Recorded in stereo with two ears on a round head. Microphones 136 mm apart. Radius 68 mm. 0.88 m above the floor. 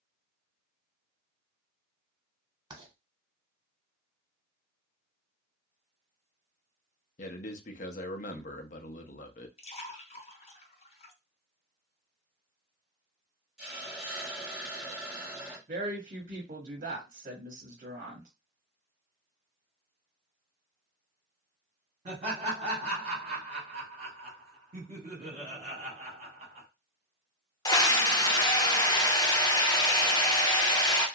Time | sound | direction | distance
2.7 | writing | 25° right (ahead or behind) | 1.2 m
7.2 | a man speaking | 55° left (ahead or behind) | 0.6 m
9.6 | a splash | 40° left (ahead or behind) | 0.9 m
13.6 | a hiss | 5° right (ahead or behind) | 1.1 m
15.7 | a woman speaking | 60° right (ahead or behind) | 1.2 m
22.1 | laughter | 35° right (ahead or behind) | 1.3 m
27.6 | a scream | 25° left (ahead or behind) | 0.7 m